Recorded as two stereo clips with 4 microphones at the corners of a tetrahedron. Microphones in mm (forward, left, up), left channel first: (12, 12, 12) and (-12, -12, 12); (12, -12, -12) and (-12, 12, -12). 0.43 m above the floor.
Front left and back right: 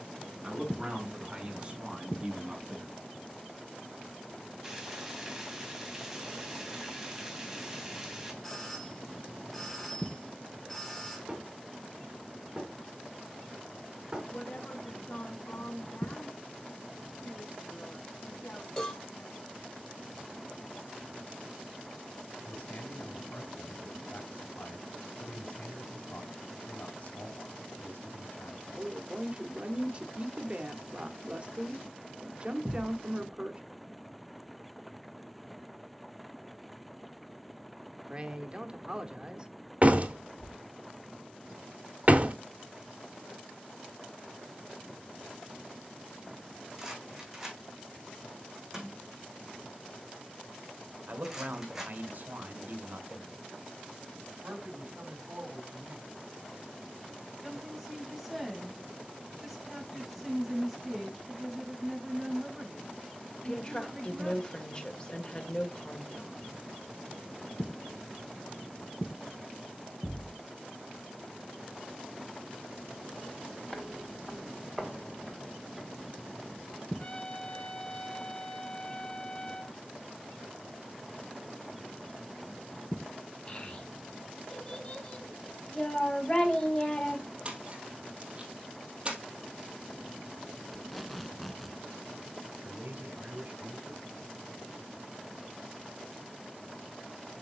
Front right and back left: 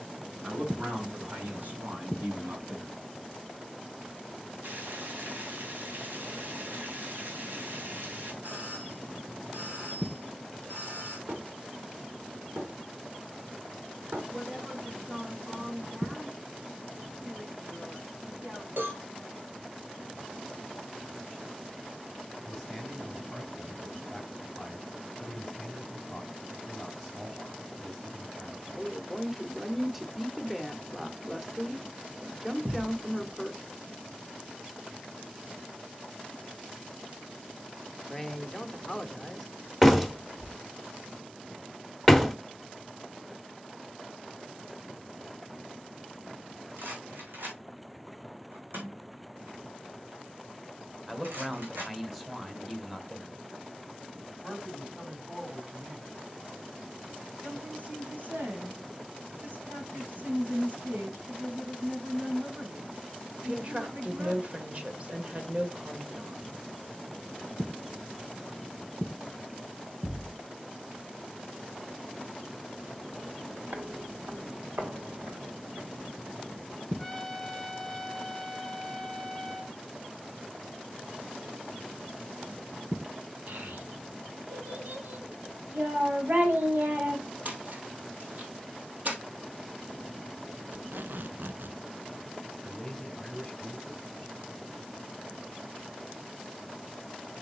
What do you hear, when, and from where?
0.4 s a man speaking: 160° left, 5 m; by 3.0 s 155° left, 3.5 m
4.6 s frying: 145° left, 3 m
8.4 s a doorbell: 120° left, 3 m
11.3 s dishes clattering: 160° left, 4.5 m
14.3 s a woman speaking: 70° left, 3 m
18.8 s a cowbell: 115° left, 3 m
22.4 s a man speaking: 55° left, 2.5 m
28.8 s a woman speaking: 145° right, 1.2 m
32.6 s a thud: 160° left, 2.5 m
38.1 s a man speaking: 120° right, 0.9 m
39.8 s a door slam: 135° right, 1.1 m
46.8 s a rattle: 145° left, 4 m
51.1 s a man speaking: 145° right, 2 m
54.4 s a man speaking: 165° right, 3 m
57.4 s a woman speaking: 135° left, 3.5 m
63.5 s a woman speaking: 95° left, 1.6 m
70.0 s a thud: 165° left, 1.0 m
73.7 s footsteps: 120° left, 1.0 m; by 76.9 s 140° left, 3 m
77.0 s a trumpet: 20° left, 0.9 m
83.5 s a child speaking: 105° left, 2.5 m
87.5 s a splash: 165° left, 3.5 m
90.7 s tape being pulled: 130° left, 0.8 m
92.7 s a man speaking: 125° right, 1.6 m